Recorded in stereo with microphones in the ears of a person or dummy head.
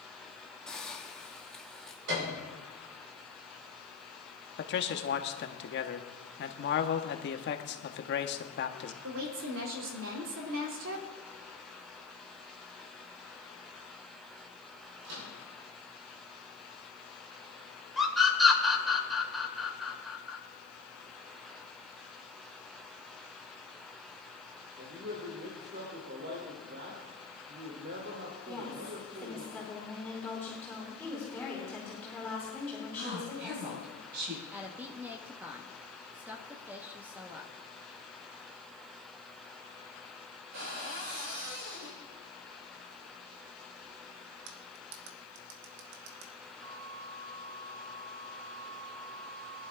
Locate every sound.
0.7 s a hiss: 5° left (ahead or behind), 0.7 m
2.1 s a piano: 65° right (ahead or behind), 5.5 m
4.6 s a man speaking: 55° left (ahead or behind), 1.0 m
9.0 s a woman speaking: 65° right (ahead or behind), 2 m
15.0 s a microwave: 65° right (ahead or behind), 4.5 m
18.0 s a scream: centre (ahead or behind), 2 m
24.8 s a man speaking: 55° right (ahead or behind), 2 m
28.4 s a woman speaking: centre (ahead or behind), 4 m
33.0 s a woman speaking: 55° right (ahead or behind), 5.5 m
34.5 s a woman speaking: 5° right (ahead or behind), 1.1 m
40.5 s a cupboard door: 60° right (ahead or behind), 2.5 m
44.5 s cutlery clinking: 70° right (ahead or behind), 1.5 m
46.6 s a flute: 55° right (ahead or behind), 1.9 m